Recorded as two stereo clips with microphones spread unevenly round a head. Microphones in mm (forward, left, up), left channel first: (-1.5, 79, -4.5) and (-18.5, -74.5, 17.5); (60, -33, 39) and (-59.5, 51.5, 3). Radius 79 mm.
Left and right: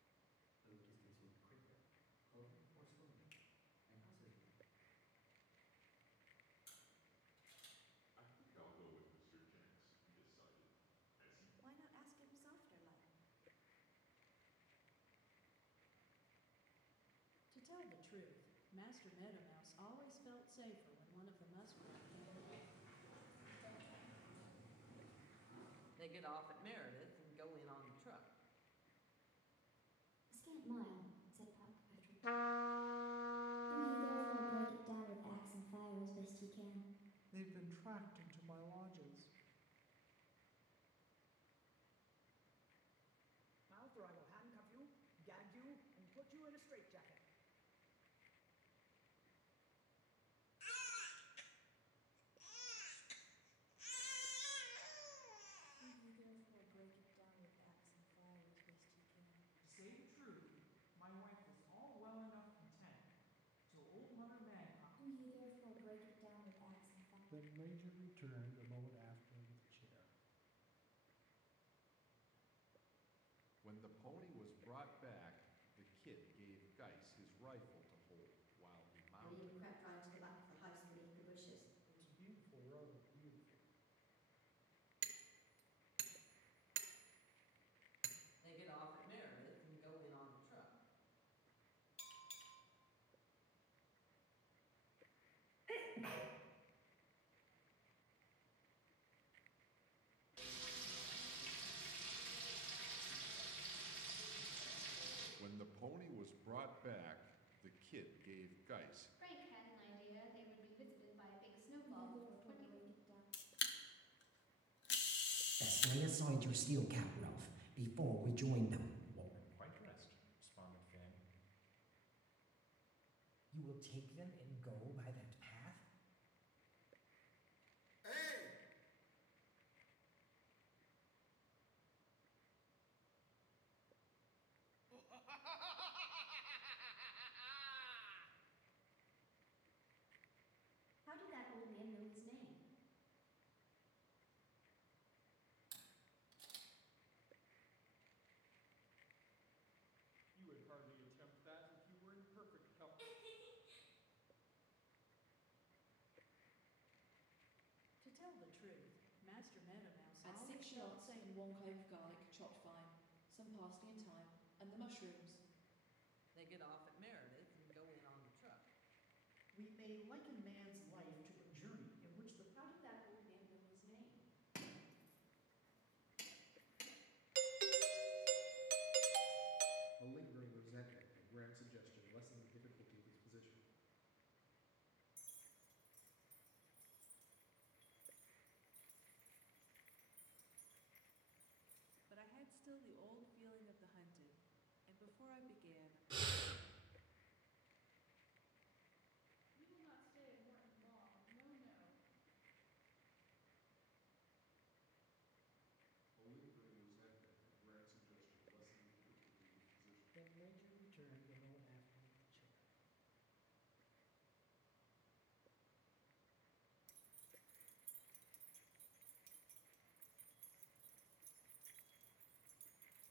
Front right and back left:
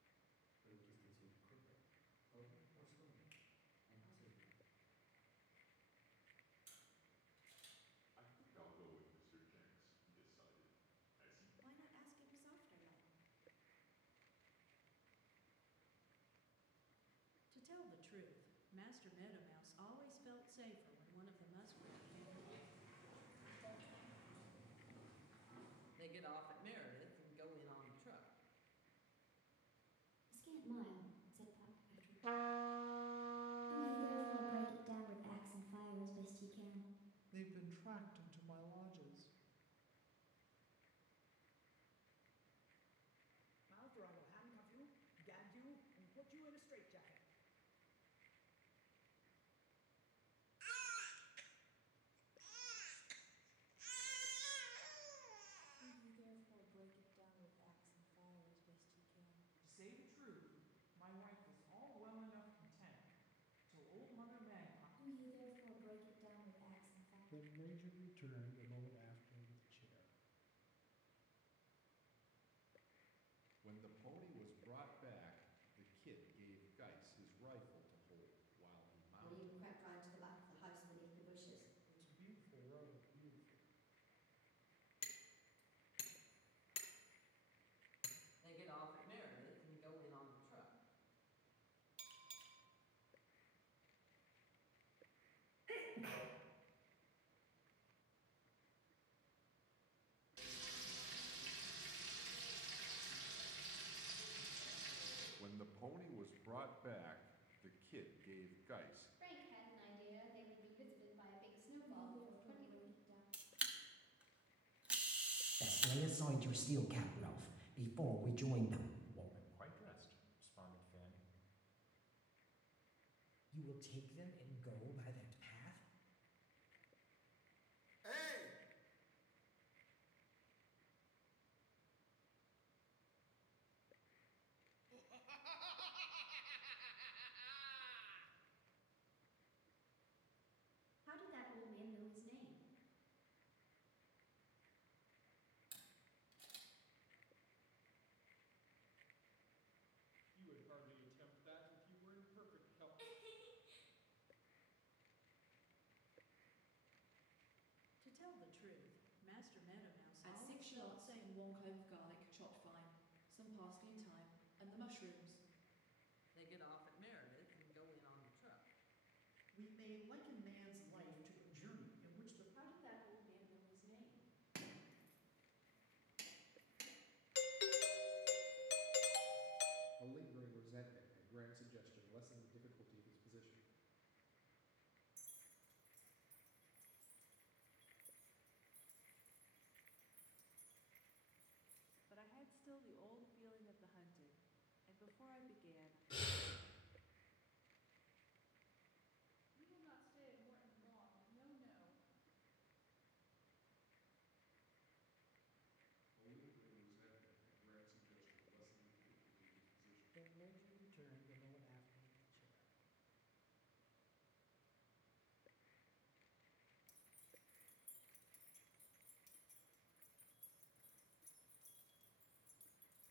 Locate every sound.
0.6 s a man speaking: 95° left, 2.5 m; by 4.3 s 90° left, 7.5 m
3.3 s a finger snap: 55° left, 1.0 m
6.7 s a camera shutter: 105° left, 3 m
8.2 s a man speaking: 65° left, 1.4 m
11.6 s a woman speaking: 165° right, 1.1 m
17.5 s a woman speaking: 150° left, 0.9 m
21.6 s footsteps: 85° left, 2.5 m; by 25.9 s 60° left, 5.5 m
26.0 s a woman speaking: 170° right, 0.8 m
30.3 s a woman speaking: 170° right, 1.3 m
32.2 s a trumpet: 90° left, 0.6 m
33.7 s a woman speaking: 150° left, 0.9 m
37.3 s a woman speaking: 165° right, 0.8 m
43.7 s a woman speaking: 15° right, 0.6 m
50.6 s a baby crying: 125° left, 0.6 m
55.8 s a woman speaking: 85° left, 1.1 m
59.6 s a woman speaking: 105° left, 1.0 m
65.0 s a woman speaking: 145° left, 1.7 m
67.3 s a man speaking: 25° right, 0.7 m
73.6 s a man speaking: straight behind, 0.6 m
79.2 s a woman speaking: 85° left, 4 m
81.9 s a man speaking: 165° left, 1.7 m
85.0 s hammering: 85° right, 0.7 m
88.4 s a woman speaking: 60° left, 3 m
92.0 s a bell: 105° left, 0.6 m
95.7 s a sneeze: 170° left, 0.9 m
100.4 s frying: 170° left, 2 m
105.4 s a man speaking: 140° right, 0.6 m
109.2 s a woman speaking: 95° left, 2.5 m
111.8 s a woman speaking: straight behind, 0.9 m
113.3 s a camera shutter: 60° left, 0.6 m
115.6 s a man speaking: 130° right, 1.2 m
119.3 s a man speaking: 40° left, 1.3 m
123.5 s a man speaking: 5° left, 0.7 m
128.0 s a shout: 50° left, 1.0 m
134.9 s laughter: 175° right, 0.7 m
141.1 s a woman speaking: 160° left, 1.7 m
145.7 s a camera shutter: 150° right, 1.1 m
150.3 s a woman speaking: 170° right, 1.1 m
153.0 s a giggle: 80° left, 3.5 m
158.0 s a woman speaking: 165° left, 1.3 m
160.2 s a woman speaking: 135° left, 1.9 m
166.3 s a woman speaking: 55° right, 0.6 m
169.5 s a man speaking: 170° left, 1.3 m
172.5 s a woman speaking: 100° left, 3.5 m
174.6 s chopping: 120° left, 1.0 m
177.3 s a doorbell: 60° right, 0.5 m
180.0 s a man speaking: 75° left, 0.7 m
185.2 s keys jangling: 165° left, 3 m
192.1 s a woman speaking: 110° right, 0.5 m
196.1 s breathing: 55° right, 0.5 m
199.6 s a woman speaking: 80° left, 1.7 m
206.2 s a man speaking: 145° left, 2.5 m
210.1 s a man speaking: 30° left, 0.9 m
216.9 s keys jangling: 110° right, 0.7 m